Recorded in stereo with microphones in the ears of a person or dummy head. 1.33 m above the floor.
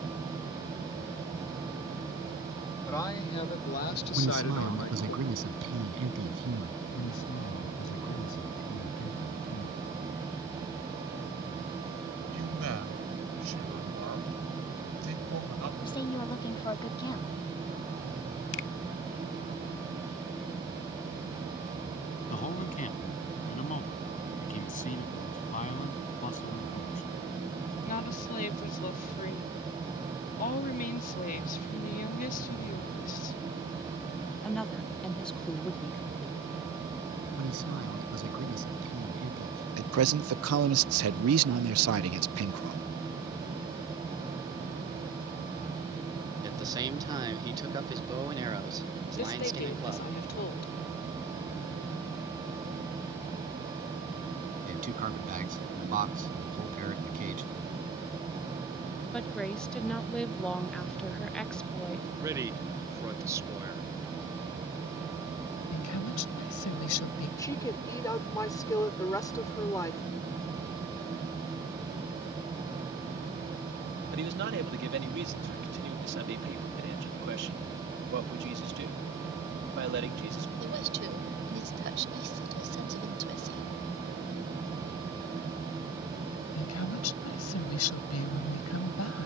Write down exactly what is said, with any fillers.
But I have at last decided on my... When he smiled, was a grimace of pain, envy, of humor. When he smiled, was a grimace of pain, envy, of humor. You men, Shiver and Barb, think what went up... You say you are looking for a good camp. The whole encampment, in a moment, became the scene of the most violent, bustling commotion. Not a slave was left free. All remained slaves, from the youngest to the oldest. Another, and his crew would be complete. When he smiled, was a grimace of pain, envy. At present, the colonists had reason on their side against Pencroft. At the same time, he took up his bow and arrows, his lion-skin and club. As I have told. They had two carpetbags, and a box, and a full parrot, and a cage. But Grace did not live long after her exploit. Ready, cried the squire. Think how much nicer we shall be. She can eat out of my skillet the rest of her life. But he was not able to give any reasons for continuing the Sunday paper that answered the question, what would Jesus do? By letting Jesus... It was true, in its touch, a subtle sense of intimacy. Think how much nicer we shall be when we come back.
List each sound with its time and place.
2.9 s a man speaking: 15° left (ahead or behind); by 5.2 s 75° left (ahead or behind)
4.2 s a man speaking: 70° right (ahead or behind)
6.9 s a man speaking: 65° left (ahead or behind)
12.3 s a man speaking: 75° right (ahead or behind)
15.8 s a woman speaking: 20° left (ahead or behind)
18.5 s a finger snap: 65° left (ahead or behind)
22.3 s a man speaking: 40° left (ahead or behind)
27.9 s a woman speaking: 45° left (ahead or behind)
34.4 s a woman speaking: centre (ahead or behind)
37.4 s a man speaking: 70° right (ahead or behind)
39.8 s a man speaking: 75° right (ahead or behind)
46.4 s a man speaking: 20° right (ahead or behind)
49.2 s a woman speaking: 45° left (ahead or behind)
54.6 s a man speaking: 40° right (ahead or behind)
59.1 s a woman speaking: 5° left (ahead or behind)
62.2 s a man speaking: 15° right (ahead or behind)
65.7 s a woman speaking: 80° left
67.4 s a woman speaking: 15° left (ahead or behind)
74.1 s a man speaking: 55° right (ahead or behind)
80.6 s a woman speaking: 60° right (ahead or behind)
86.5 s a woman speaking: 85° left